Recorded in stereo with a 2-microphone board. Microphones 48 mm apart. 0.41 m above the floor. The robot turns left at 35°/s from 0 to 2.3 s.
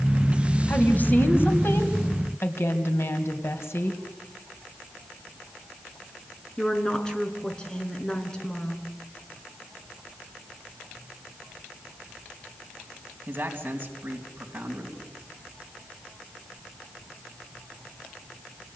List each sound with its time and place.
0.7 s a woman speaking: 150° left, 3 m; by 4.0 s 95° left, 3 m
6.6 s a woman speaking: 20° left (ahead or behind), 4.5 m
13.3 s a man speaking: 35° right (ahead or behind), 3.5 m